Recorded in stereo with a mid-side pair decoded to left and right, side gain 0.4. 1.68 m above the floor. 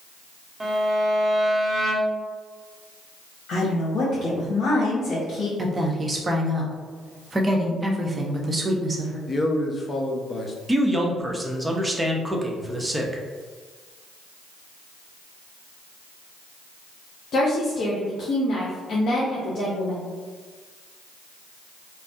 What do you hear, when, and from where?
0.6 s a violin: 25° right, 1.0 m
3.5 s a woman speaking: 65° left, 1.5 m
5.6 s a woman speaking: 30° right, 0.8 m
9.3 s a man speaking: 35° left, 0.7 m
10.7 s a man speaking: 10° right, 0.8 m
17.3 s a woman speaking: 65° left, 0.8 m